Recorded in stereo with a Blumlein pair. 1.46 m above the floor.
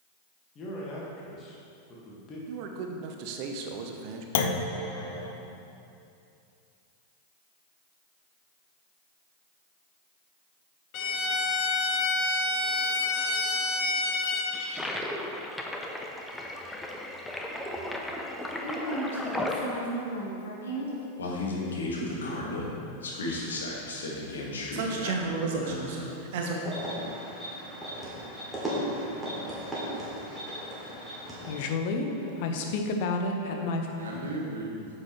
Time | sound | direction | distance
0.6 | a man speaking | 30° left | 2.0 m
2.5 | a man speaking | 45° right | 0.9 m
4.3 | a clunk | 55° left | 1.0 m
10.9 | a violin | 35° left | 1.1 m
14.5 | a toilet flushing | 5° left | 0.8 m
18.6 | a woman speaking | 65° left | 2.5 m
21.2 | a man speaking | 65° left | 1.9 m
24.7 | a man speaking | 50° right | 1.3 m
26.6 | keys jangling | 5° right | 2.5 m
31.5 | a woman speaking | 45° left | 1.0 m
34.0 | a man speaking | 70° right | 1.5 m